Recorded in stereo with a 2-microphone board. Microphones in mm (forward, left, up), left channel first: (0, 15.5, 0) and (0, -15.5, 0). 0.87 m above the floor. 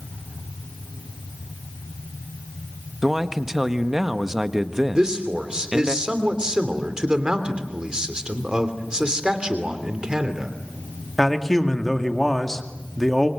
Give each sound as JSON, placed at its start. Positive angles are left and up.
{"t": 3.0, "sound": "a man speaking", "side_deg": -15, "distance_m": 1.3}
{"t": 5.0, "sound": "a man speaking", "side_deg": -25, "distance_m": 3.0}
{"t": 11.2, "sound": "a man speaking", "side_deg": 10, "distance_m": 2.0}